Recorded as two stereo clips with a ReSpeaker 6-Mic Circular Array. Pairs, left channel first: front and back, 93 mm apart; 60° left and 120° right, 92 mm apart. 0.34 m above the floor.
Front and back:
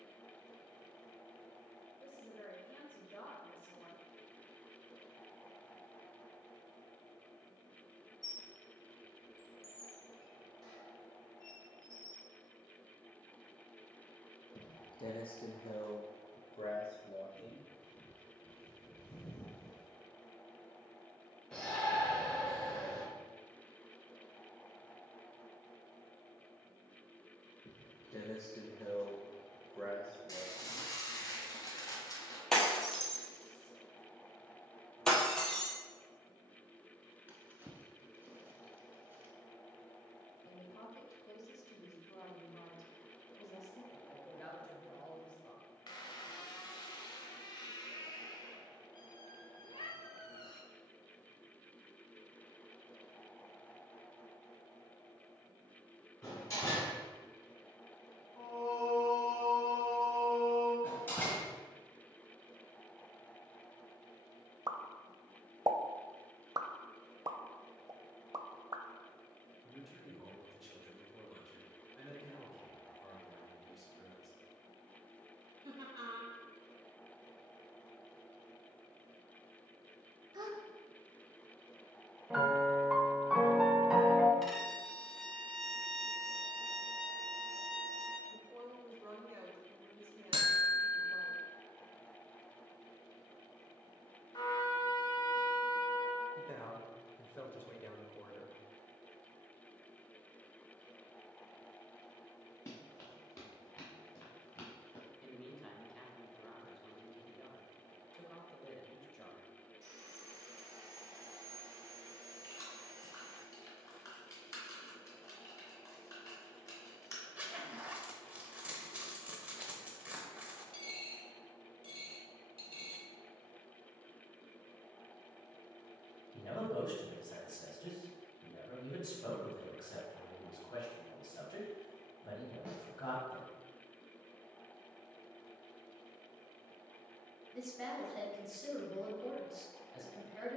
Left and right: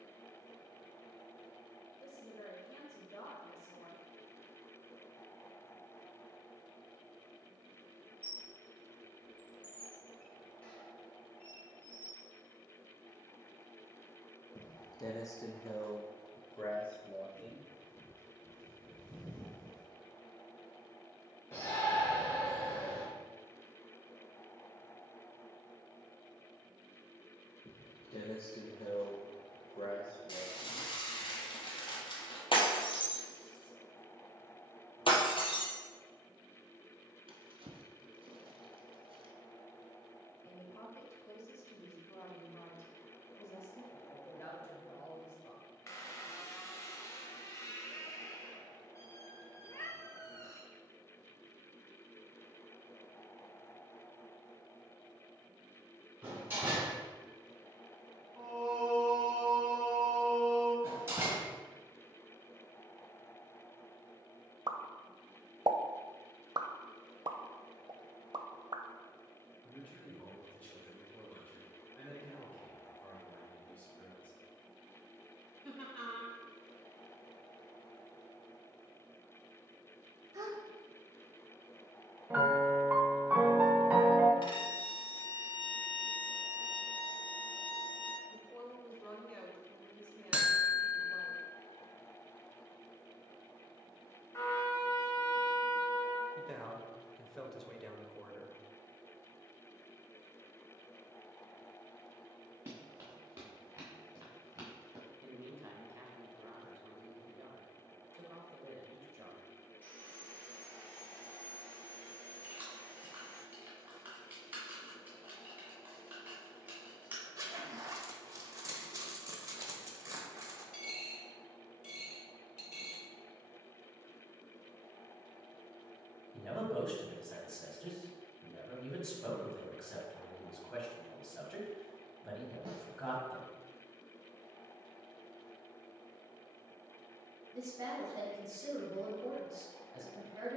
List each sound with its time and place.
2.0 s a woman speaking: 55° left, 1.0 m
8.2 s a squeak: 135° left, 2.5 m
14.6 s footsteps: 35° left, 0.7 m; by 19.9 s 20° right, 3.5 m
21.5 s a shout: 70° left, 1.0 m
27.6 s footsteps: 45° left, 1.5 m; by 31.3 s 110° left, 2.5 m
30.3 s dishes clattering: 45° left, 1.7 m
32.5 s breaking glass: 85° left, 1.5 m
37.3 s a drawer: 110° right, 0.9 m
40.4 s a woman speaking: 20° left, 1.2 m
43.9 s a man speaking: 65° left, 0.9 m
45.9 s a squeak: 10° left, 1.0 m
49.6 s a cat meowing: straight ahead, 0.6 m
56.2 s a door slam: 55° right, 3 m
58.4 s singing: 40° right, 2.5 m
60.8 s a door slam: 65° right, 1.6 m
64.7 s a pop: 145° right, 0.5 m
69.6 s a man speaking: 90° left, 1.3 m
75.6 s laughter: 135° left, 2.5 m
80.3 s a gasp: 160° right, 0.9 m
82.3 s a piano: 115° right, 0.8 m
84.4 s a violin: 90° left, 0.8 m
88.3 s a woman speaking: 130° left, 1.1 m
90.3 s a buzzer: 165° left, 1.0 m
94.3 s a trumpet: 10° left, 1.8 m
96.4 s a man speaking: 20° right, 0.9 m
102.7 s running footsteps: 60° right, 1.7 m
105.2 s a man speaking: 80° right, 1.2 m
109.8 s sawing: 130° left, 1.5 m
112.4 s keys jangling: 55° right, 2 m
117.4 s a zipper: 115° right, 1.0 m
120.7 s a dropped coin: 160° left, 2.5 m
126.3 s a man speaking: 20° right, 2 m
132.7 s a snare drum: 105° right, 1.6 m
137.5 s a woman speaking: 90° right, 2 m